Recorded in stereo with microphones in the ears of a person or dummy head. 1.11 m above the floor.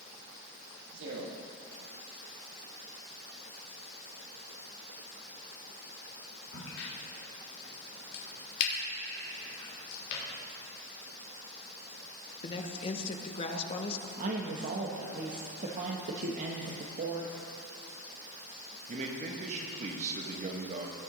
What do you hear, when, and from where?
0.9 s a man speaking: 65° right (ahead or behind), 2 m
6.5 s a crack: 60° left (ahead or behind), 3 m
12.4 s a woman speaking: 25° left (ahead or behind), 1.0 m
14.2 s a woman speaking: 45° right (ahead or behind), 0.9 m
18.9 s a man speaking: 40° right (ahead or behind), 1.6 m